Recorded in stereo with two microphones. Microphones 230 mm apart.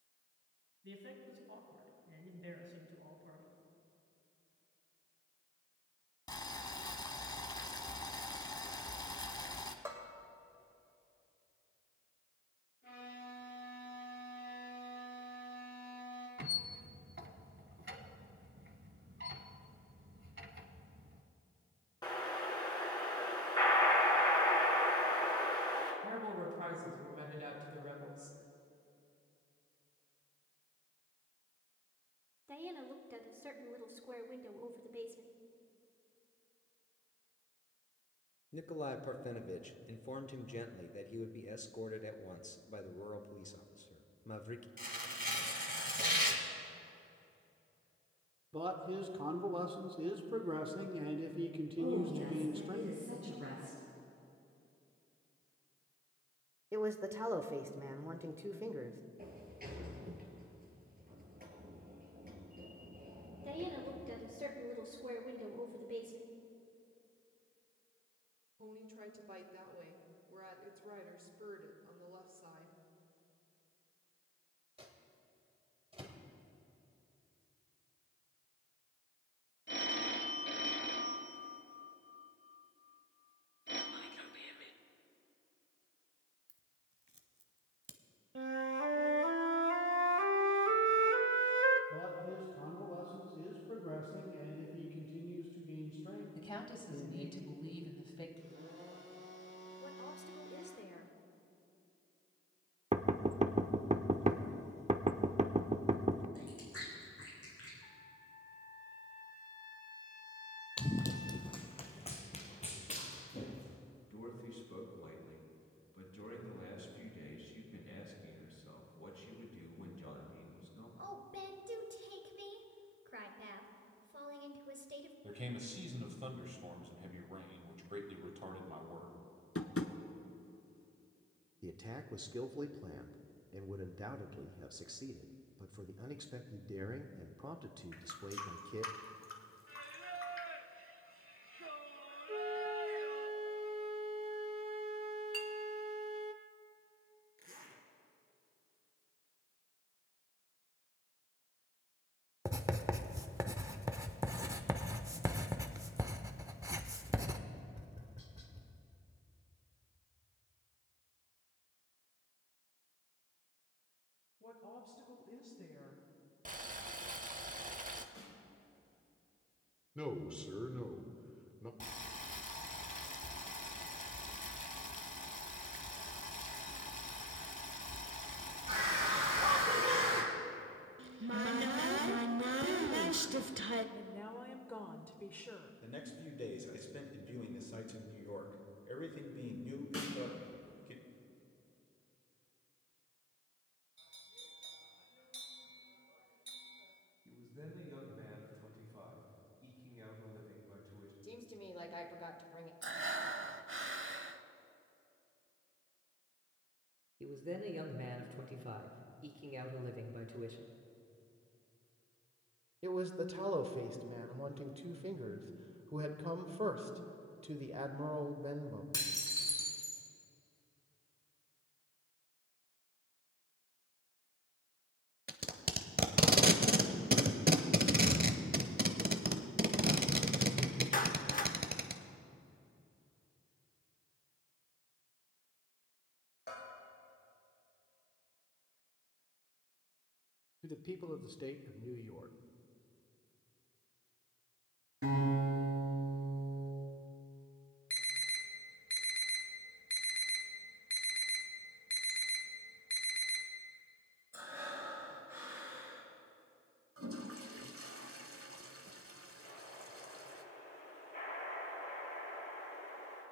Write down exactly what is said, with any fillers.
The effect was awkward and embarrassing to all parties. Terrible reprisals were meted out to the rebels. Diana looked at a certain little square window over the basement. Nikolai Parthenovich informed him gently that he would be escorted at once by the rural police officer, Mavriki. But his convalescence is progressing, and if he continues oh, to yes, be in strength... such a rest. It was the tallow-faced man wanting two fingers. Diana looked at a certain little square window over the basement. Pony tried to bite that way, whereat its rider spurred it on the left side. And if he continues to gain strength... The Countess is made to believe in the fate... What obstacle is there? Dorothy spoke lightly, but during the last few days she'd been asking herself what she would do when John Dean was gone. Oh, Ben, do take me, cried Bab, falling into a state of... There came a season of thunderstorms and heavy rain, which greatly retarded my work. The attack was skillfully planned and would undoubtedly have succeeded, but for the unexpected daring and promptitude displayed by Kit. What obstacle is there? No, sir, no. No. And now I am gone, to be sure. The next few days I spent in viewing the sights of New York, everything being new and dark. Then a young man of twenty-five, eking out a living by tuition. Seems to me like I forgot to bring it. He was then a young man of twenty-five, eking out a living by tuition. It was the tallow-faced man wanting two fingers who had come first to the Admiral Benbow. To the people of the state of New York.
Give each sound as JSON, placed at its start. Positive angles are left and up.
{"t": 0.8, "sound": "a man speaking", "side_deg": -55, "distance_m": 3.0}
{"t": 6.3, "sound": "boiling", "side_deg": 20, "distance_m": 0.9}
{"t": 9.8, "sound": "a bell", "side_deg": -10, "distance_m": 2.0}
{"t": 12.8, "sound": "a violin", "side_deg": 55, "distance_m": 6.0}
{"t": 16.4, "sound": "a squeak", "side_deg": -60, "distance_m": 1.2}
{"t": 22.0, "sound": "an explosion", "side_deg": 20, "distance_m": 2.5}
{"t": 26.0, "sound": "a woman speaking", "side_deg": -35, "distance_m": 3.0}
{"t": 32.5, "sound": "a woman speaking", "side_deg": -10, "distance_m": 1.3}
{"t": 38.5, "sound": "a man speaking", "side_deg": 35, "distance_m": 0.8}
{"t": 44.8, "sound": "tearing paper", "side_deg": -40, "distance_m": 2.0}
{"t": 48.5, "sound": "a man speaking", "side_deg": -25, "distance_m": 1.0}
{"t": 51.8, "sound": "a woman speaking", "side_deg": -65, "distance_m": 3.5}
{"t": 56.7, "sound": "a man speaking", "side_deg": -10, "distance_m": 1.0}
{"t": 59.2, "sound": "a sliding door", "side_deg": -40, "distance_m": 2.5}
{"t": 63.4, "sound": "a woman speaking", "side_deg": -35, "distance_m": 1.4}
{"t": 68.6, "sound": "a woman speaking", "side_deg": -40, "distance_m": 1.6}
{"t": 74.8, "sound": "a microwave", "side_deg": -25, "distance_m": 1.8}
{"t": 79.7, "sound": "a phone ringing", "side_deg": 50, "distance_m": 1.4}
{"t": 83.9, "sound": "whispering", "side_deg": 50, "distance_m": 1.3}
{"t": 86.5, "sound": "scissors", "side_deg": -80, "distance_m": 1.1}
{"t": 88.3, "sound": "a flute", "side_deg": -60, "distance_m": 0.6}
{"t": 91.9, "sound": "a man speaking", "side_deg": 35, "distance_m": 2.0}
{"t": 96.3, "sound": "a woman speaking", "side_deg": 20, "distance_m": 2.5}
{"t": 98.4, "sound": "a blender", "side_deg": -55, "distance_m": 4.5}
{"t": 99.8, "sound": "a woman speaking", "side_deg": 50, "distance_m": 1.3}
{"t": 102.9, "sound": "knocking", "side_deg": -30, "distance_m": 0.6}
{"t": 106.3, "sound": "chewing", "side_deg": 80, "distance_m": 5.0}
{"t": 107.8, "sound": "a trumpet", "side_deg": 40, "distance_m": 3.0}
{"t": 110.8, "sound": "running footsteps", "side_deg": 5, "distance_m": 0.6}
{"t": 114.1, "sound": "a man speaking", "side_deg": 65, "distance_m": 4.0}
{"t": 121.0, "sound": "a woman speaking", "side_deg": -50, "distance_m": 1.7}
{"t": 125.2, "sound": "a man speaking", "side_deg": -30, "distance_m": 2.0}
{"t": 129.6, "sound": "tapping", "side_deg": 80, "distance_m": 1.1}
{"t": 131.6, "sound": "a man speaking", "side_deg": -20, "distance_m": 0.7}
{"t": 137.9, "sound": "a running tap", "side_deg": 65, "distance_m": 1.6}
{"t": 139.7, "sound": "singing", "side_deg": -65, "distance_m": 0.6}
{"t": 142.3, "sound": "a flute", "side_deg": -25, "distance_m": 0.8}
{"t": 145.3, "sound": "a clink", "side_deg": 75, "distance_m": 1.3}
{"t": 147.4, "sound": "a zipper", "side_deg": -40, "distance_m": 2.5}
{"t": 152.4, "sound": "writing", "side_deg": -15, "distance_m": 0.8}
{"t": 157.5, "sound": "tapping", "side_deg": -30, "distance_m": 1.7}
{"t": 164.4, "sound": "a woman speaking", "side_deg": 40, "distance_m": 2.0}
{"t": 166.4, "sound": "boiling", "side_deg": -35, "distance_m": 0.8}
{"t": 168.2, "sound": "a snare drum", "side_deg": 75, "distance_m": 4.0}
{"t": 169.9, "sound": "a man speaking", "side_deg": -5, "distance_m": 1.4}
{"t": 171.8, "sound": "boiling", "side_deg": 35, "distance_m": 1.0}
{"t": 178.7, "sound": "a scream", "side_deg": -35, "distance_m": 3.0}
{"t": 181.0, "sound": "a cupboard door", "side_deg": -60, "distance_m": 0.6}
{"t": 183.9, "sound": "a woman speaking", "side_deg": 10, "distance_m": 1.1}
{"t": 185.8, "sound": "a man speaking", "side_deg": 35, "distance_m": 2.0}
{"t": 189.9, "sound": "a snare drum", "side_deg": 80, "distance_m": 3.5}
{"t": 194.0, "sound": "a bell", "side_deg": -50, "distance_m": 1.9}
{"t": 197.2, "sound": "a man speaking", "side_deg": -15, "distance_m": 3.5}
{"t": 201.2, "sound": "a woman speaking", "side_deg": 25, "distance_m": 1.5}
{"t": 202.8, "sound": "breathing", "side_deg": -60, "distance_m": 0.6}
{"t": 207.2, "sound": "a man speaking", "side_deg": -35, "distance_m": 1.2}
{"t": 212.8, "sound": "a man speaking", "side_deg": -30, "distance_m": 1.2}
{"t": 218.9, "sound": "dishes clattering", "side_deg": 15, "distance_m": 3.0}
{"t": 225.3, "sound": "tape being pulled", "side_deg": -45, "distance_m": 0.8}
{"t": 230.9, "sound": "a clap", "side_deg": 35, "distance_m": 0.8}
{"t": 236.5, "sound": "a bell", "side_deg": 45, "distance_m": 5.5}
{"t": 240.6, "sound": "a man speaking", "side_deg": 20, "distance_m": 0.8}
{"t": 245.0, "sound": "a guitar", "side_deg": -85, "distance_m": 6.0}
{"t": 247.9, "sound": "an alarm", "side_deg": 55, "distance_m": 1.5}
{"t": 254.3, "sound": "breathing", "side_deg": -10, "distance_m": 3.0}
{"t": 257.0, "sound": "a toilet flushing", "side_deg": -75, "distance_m": 1.0}
{"t": 259.4, "sound": "an explosion", "side_deg": 50, "distance_m": 5.5}